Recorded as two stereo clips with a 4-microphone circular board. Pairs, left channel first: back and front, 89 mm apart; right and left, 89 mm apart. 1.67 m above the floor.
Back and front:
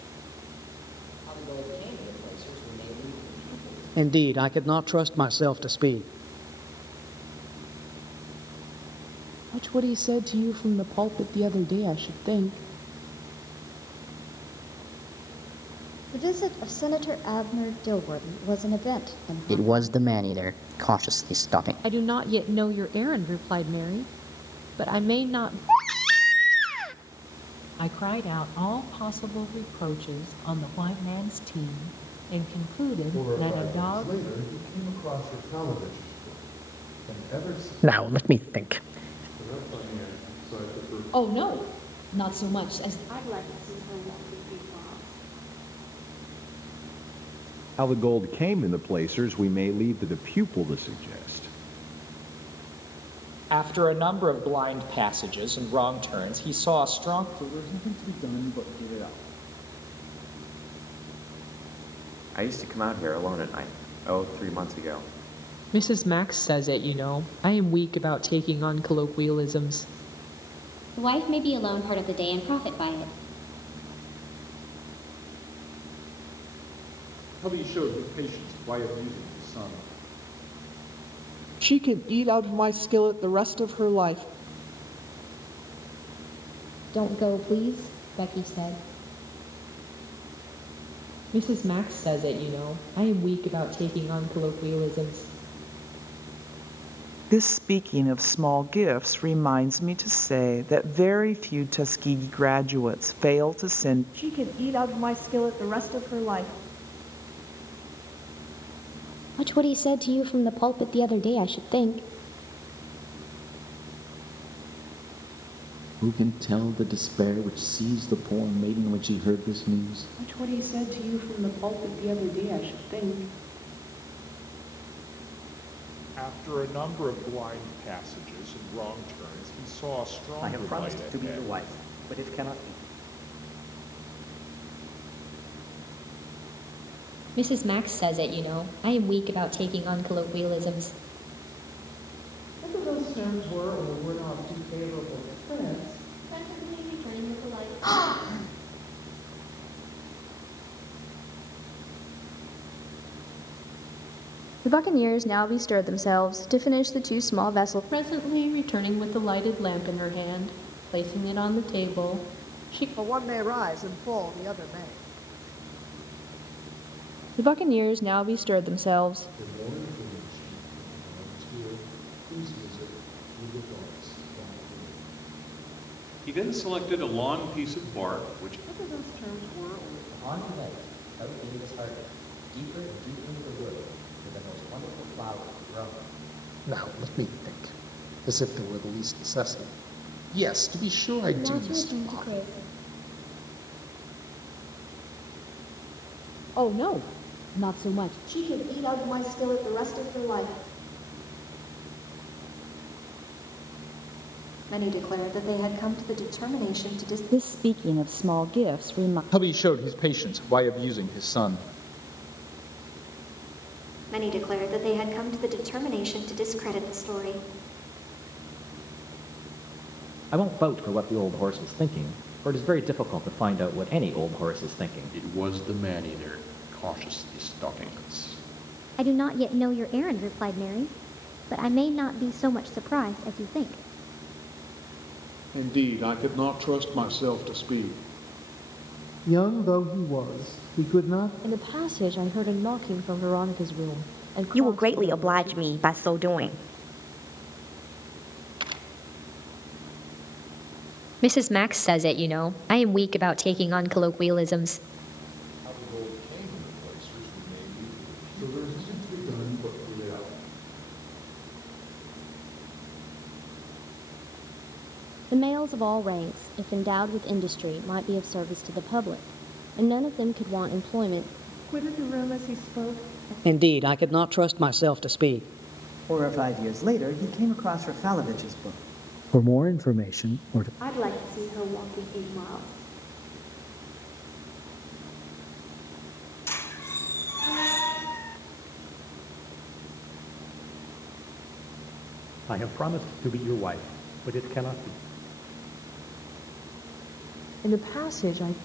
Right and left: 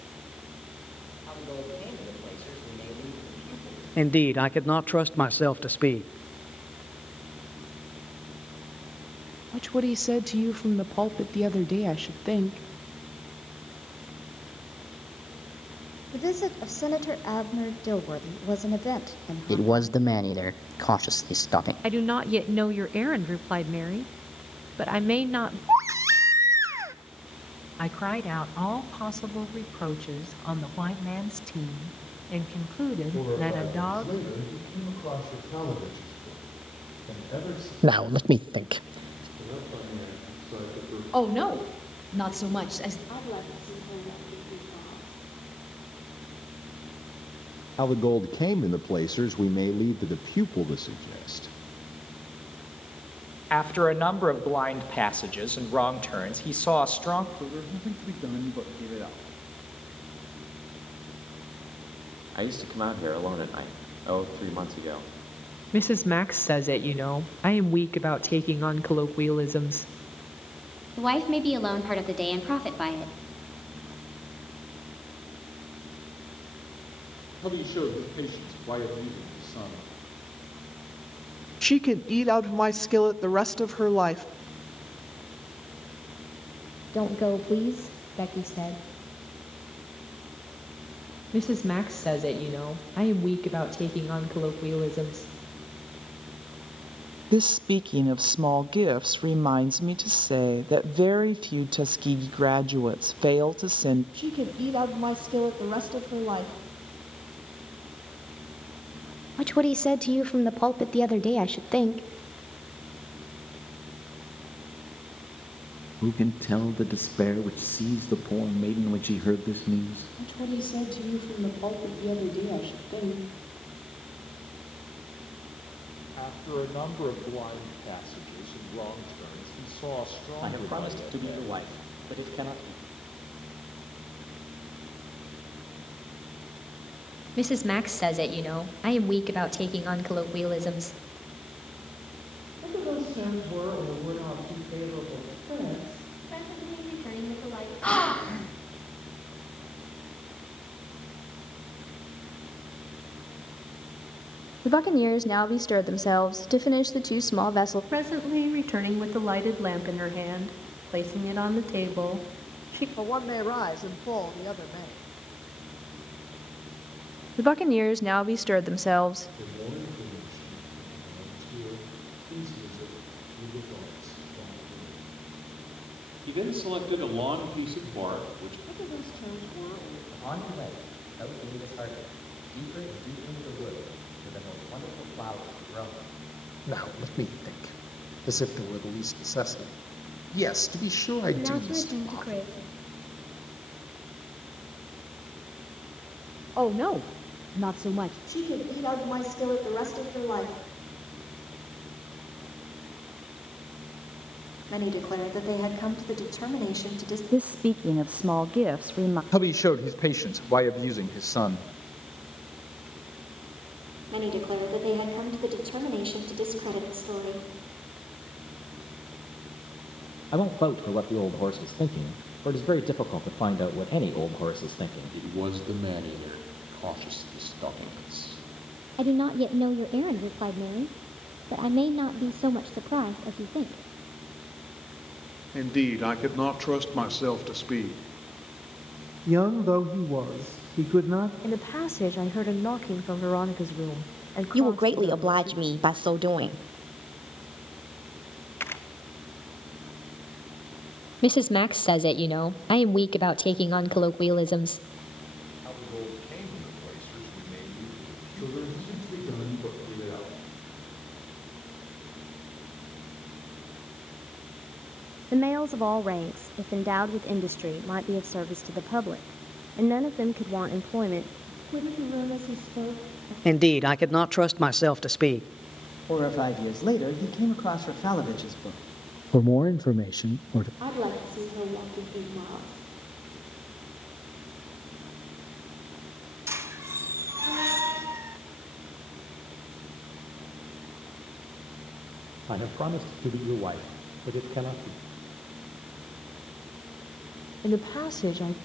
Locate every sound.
1.3 s a man speaking: 160° right, 9.5 m
4.0 s a man speaking: 20° right, 0.6 m
9.5 s a woman speaking: straight ahead, 0.9 m
16.1 s a woman speaking: 140° right, 1.9 m
19.5 s a man speaking: 45° right, 0.8 m
21.8 s a woman speaking: 20° left, 0.9 m
25.7 s a baby crying: 100° left, 0.7 m
27.8 s a woman speaking: 170° right, 1.7 m
33.1 s a man speaking: 135° right, 7 m
37.8 s a man speaking: 70° left, 0.6 m
39.4 s a man speaking: 125° left, 6.5 m
41.1 s a woman speaking: straight behind, 3.5 m
43.1 s a woman speaking: 70° right, 4 m
47.8 s a man speaking: 60° right, 0.7 m
53.5 s a man speaking: 15° right, 2 m
57.4 s a man speaking: 160° left, 2 m
62.4 s a man speaking: 60° left, 3 m
65.7 s a woman speaking: 150° right, 1.1 m
71.0 s a woman speaking: straight behind, 3 m
77.4 s a man speaking: 50° right, 4 m
81.6 s a woman speaking: 5° right, 1.1 m
86.9 s a woman speaking: 150° right, 1.9 m
91.3 s a woman speaking: 5° right, 2 m
97.3 s a woman speaking: 65° left, 0.6 m
104.1 s a woman speaking: 70° left, 3.5 m
109.4 s a woman speaking: 170° right, 1.2 m
116.0 s a man speaking: 25° right, 1.5 m
120.2 s a woman speaking: 70° right, 5.5 m
126.2 s a man speaking: 95° right, 1.8 m
130.4 s a man speaking: 55° left, 3.5 m
137.4 s a woman speaking: straight ahead, 2.5 m
142.6 s a woman speaking: 130° left, 8 m
146.3 s a woman speaking: 15° right, 9.5 m
147.8 s a gasp: 160° right, 2 m
154.7 s a woman speaking: 130° right, 1.1 m
157.9 s a woman speaking: 150° left, 3 m
163.0 s a woman speaking: 50° right, 2.5 m
167.4 s a woman speaking: straight ahead, 0.9 m
169.4 s a man speaking: 40° left, 6 m
176.3 s a man speaking: 95° left, 5 m
178.7 s a woman speaking: 115° right, 4 m
180.1 s a man speaking: 25° right, 10 m
186.7 s a man speaking: 40° right, 2 m
191.3 s a woman speaking: 15° left, 3.5 m
196.6 s a woman speaking: 170° left, 1.1 m
198.3 s a woman speaking: 140° right, 6.5 m
204.7 s a woman speaking: 135° right, 4.5 m
207.3 s a woman speaking: 15° left, 0.7 m
209.3 s a man speaking: 140° right, 1.4 m
214.1 s a woman speaking: 85° left, 5 m
220.3 s a man speaking: 75° right, 1.3 m
225.1 s a man speaking: 80° left, 3 m
229.0 s a woman speaking: 90° left, 0.9 m
235.5 s a man speaking: straight ahead, 3 m
239.3 s a man speaking: 155° left, 1.7 m
241.4 s a woman speaking: 30° right, 1.7 m
244.5 s a woman speaking: 70° left, 0.9 m
248.6 s a camera shutter: 25° right, 1.2 m
251.2 s a woman speaking: 85° right, 1.0 m
255.6 s a man speaking: 15° right, 7.5 m
258.3 s a man speaking: 40° right, 6.5 m
265.3 s a woman speaking: 25° left, 0.5 m
271.5 s a woman speaking: 80° left, 3 m
273.4 s a man speaking: 5° right, 0.6 m
276.1 s a man speaking: 50° right, 3 m
279.3 s a man speaking: 125° right, 0.5 m
280.8 s a woman speaking: 115° left, 4.5 m
286.5 s a squeak: 135° left, 1.0 m
292.5 s a man speaking: 110° left, 2 m
297.6 s a woman speaking: 130° right, 1.7 m